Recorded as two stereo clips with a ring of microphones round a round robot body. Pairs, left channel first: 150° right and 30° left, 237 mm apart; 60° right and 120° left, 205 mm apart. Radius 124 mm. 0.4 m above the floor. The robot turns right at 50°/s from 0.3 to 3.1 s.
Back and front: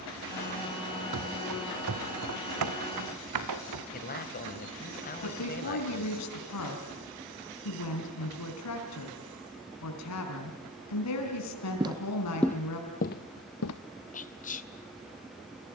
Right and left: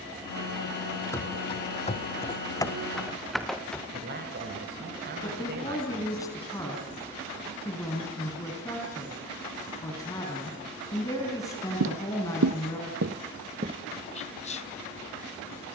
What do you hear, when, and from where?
1.1 s running footsteps: 15° left, 0.8 m; by 3.8 s 25° left, 3 m
3.9 s a man speaking: 160° left, 2.5 m
5.2 s a woman speaking: 135° right, 3.5 m
11.8 s footsteps: 100° left, 0.9 m; by 13.8 s 170° right, 0.9 m
14.1 s whispering: 105° right, 1.9 m